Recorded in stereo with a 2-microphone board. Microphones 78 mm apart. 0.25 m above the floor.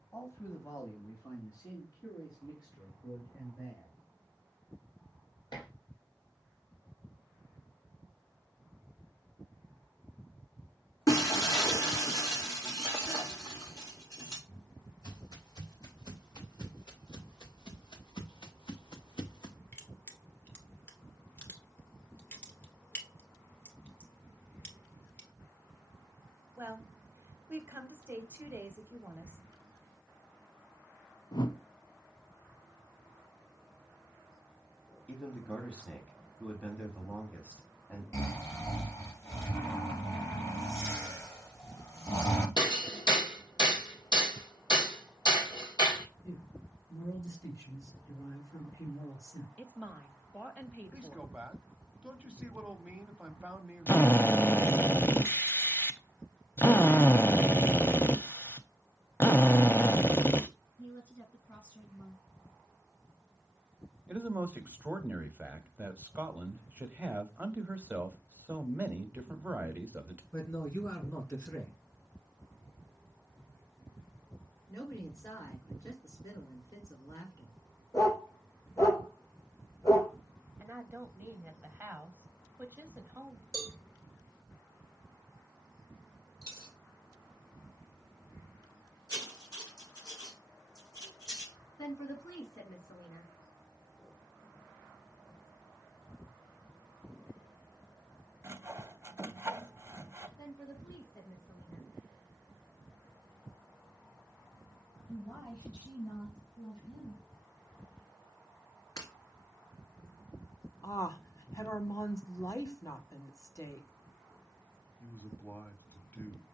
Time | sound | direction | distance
0.1 | a man speaking | 35° left (ahead or behind) | 1.6 m
5.5 | dishes clattering | 60° left (ahead or behind) | 3 m
11.1 | breaking glass | 45° left (ahead or behind) | 3.5 m
14.5 | footsteps | 50° left (ahead or behind) | 4.5 m
19.7 | crushing | 30° left (ahead or behind) | 1.8 m
26.6 | a woman speaking | 25° right (ahead or behind) | 1.1 m
31.3 | a whoosh | 70° left (ahead or behind) | 0.6 m
35.1 | a man speaking | 15° left (ahead or behind) | 1.6 m
38.1 | snoring | 35° left (ahead or behind) | 6.5 m
42.6 | hammering | 70° left (ahead or behind) | 2 m
46.2 | a man speaking | 40° left (ahead or behind) | 4 m
49.6 | a woman speaking | 15° left (ahead or behind) | 1.1 m
50.9 | a man speaking | 15° right (ahead or behind) | 1.1 m
53.9 | a drill | 30° left (ahead or behind) | 0.6 m
60.8 | a woman speaking | 25° left (ahead or behind) | 3.5 m
64.1 | a man speaking | 20° right (ahead or behind) | 1.0 m
70.3 | a man speaking | 30° left (ahead or behind) | 4 m
74.7 | a woman speaking | 45° left (ahead or behind) | 4 m
77.9 | a dog barking | 35° left (ahead or behind) | 3 m
80.6 | a woman speaking | 20° right (ahead or behind) | 1.2 m
83.5 | a cowbell | 40° left (ahead or behind) | 1.3 m
86.4 | a dropped coin | 50° left (ahead or behind) | 4 m
89.1 | writing | 45° left (ahead or behind) | 6 m
91.8 | a woman speaking | 40° left (ahead or behind) | 3.5 m
98.4 | sawing | 30° right (ahead or behind) | 0.7 m
100.4 | a woman speaking | 35° left (ahead or behind) | 6 m
105.1 | a woman speaking | 50° left (ahead or behind) | 4.5 m
109.0 | breaking glass | 55° left (ahead or behind) | 2.5 m
110.8 | a woman speaking | 45° left (ahead or behind) | 1.5 m
115.0 | a man speaking | 25° left (ahead or behind) | 1.5 m